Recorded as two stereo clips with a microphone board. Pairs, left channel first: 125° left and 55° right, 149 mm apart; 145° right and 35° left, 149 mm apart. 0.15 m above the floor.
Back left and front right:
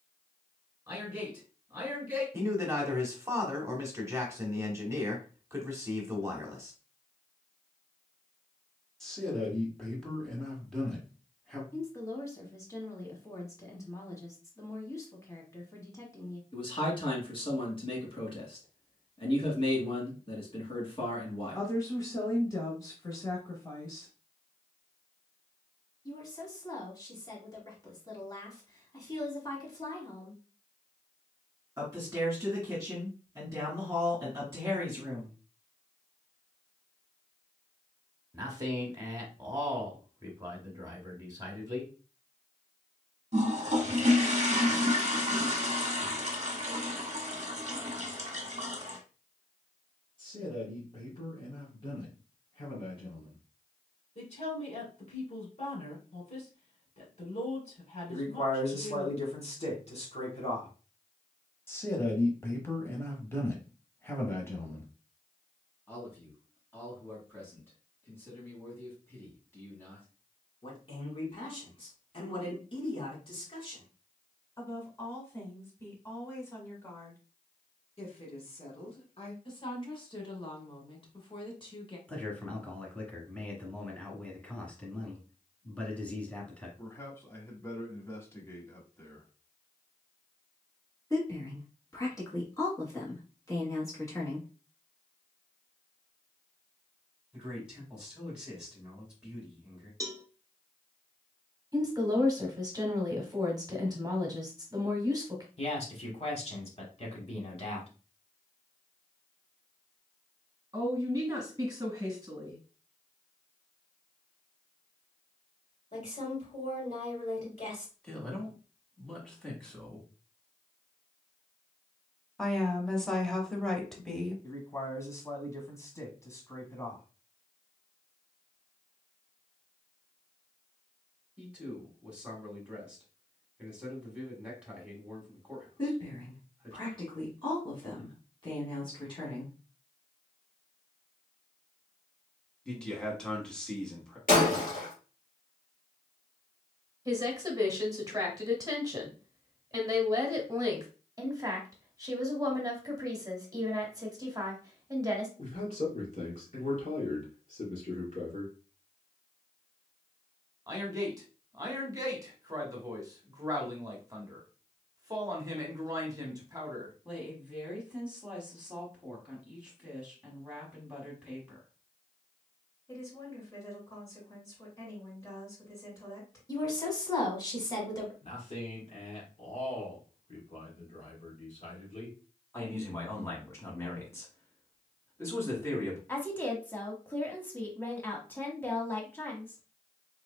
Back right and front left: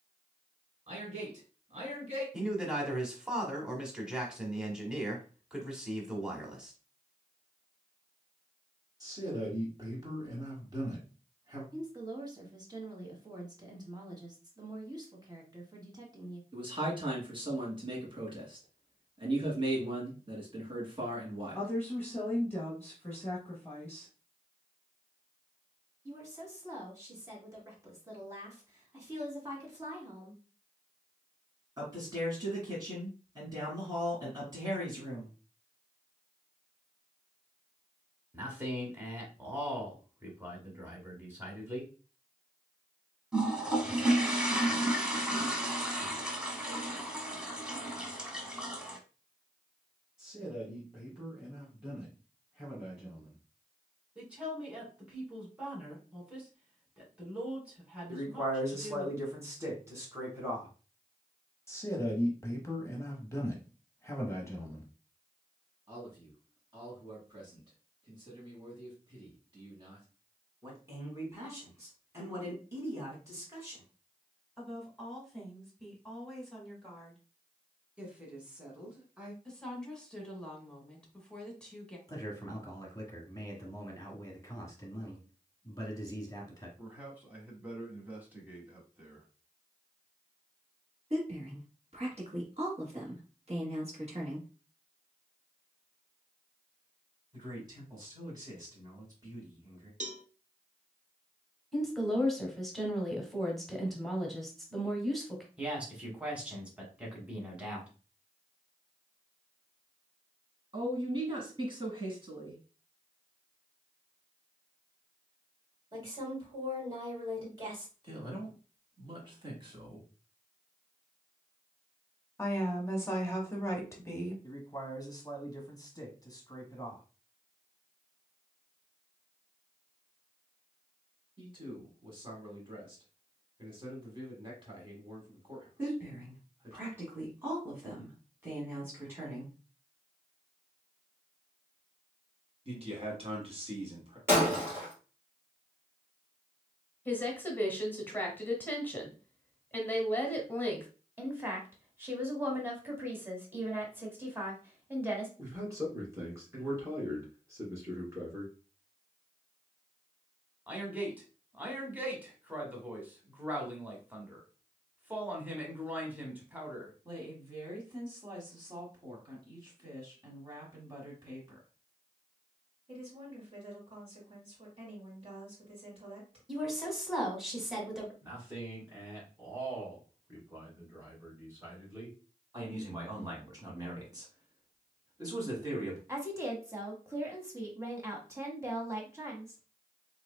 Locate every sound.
0.9 s a man speaking: 10° left, 2.5 m
2.3 s a man speaking: 40° right, 1.1 m
9.0 s a man speaking: 40° left, 1.7 m
11.7 s a woman speaking: 75° left, 1.3 m
16.5 s a man speaking: 80° left, 1.8 m
21.6 s a woman speaking: 150° left, 1.2 m
26.1 s a woman speaking: 85° left, 1.7 m
31.8 s a man speaking: 5° right, 1.9 m
38.3 s a man speaking: 20° right, 1.1 m
43.3 s a toilet flushing: 45° right, 1.0 m
50.2 s a man speaking: 115° left, 2 m
54.1 s a woman speaking: 115° left, 2 m
58.1 s a man speaking: 100° left, 1.8 m
61.7 s a man speaking: 175° left, 1.1 m
65.9 s a man speaking: 65° left, 1.8 m
70.6 s a man speaking: 95° left, 2 m
74.6 s a woman speaking: 125° left, 1.4 m
78.0 s a woman speaking: 110° left, 1.4 m
79.5 s a woman speaking: 135° left, 1.3 m
82.1 s a man speaking: 165° right, 1.4 m
86.8 s a man speaking: 90° left, 1.1 m
91.1 s a woman speaking: 65° left, 1.7 m
97.3 s a man speaking: 20° left, 1.8 m
100.0 s a cowbell: 10° left, 0.6 m
101.7 s a woman speaking: 60° right, 1.3 m
105.6 s a man speaking: 110° left, 1.4 m
110.7 s a woman speaking: straight ahead, 1.7 m
115.9 s a woman speaking: 90° left, 3 m
118.0 s a man speaking: 45° left, 1.6 m
122.4 s a woman speaking: 155° right, 1.0 m
124.4 s a man speaking: 175° left, 1.2 m
131.4 s a man speaking: 20° left, 1.4 m
135.8 s a woman speaking: 100° left, 1.5 m
142.7 s a man speaking: 45° left, 1.3 m
144.3 s breaking glass: 110° left, 2.5 m
147.1 s a woman speaking: 85° right, 1.2 m
151.2 s a woman speaking: 25° right, 1.1 m
155.4 s a man speaking: 100° left, 2 m
160.7 s a man speaking: 30° right, 1.1 m
167.1 s a woman speaking: 20° left, 1.2 m
172.9 s a woman speaking: 70° left, 2.5 m
176.5 s a woman speaking: 120° left, 1.6 m
178.2 s a man speaking: 105° left, 2 m
182.5 s a man speaking: 70° left, 1.6 m
186.1 s a woman speaking: 70° left, 1.2 m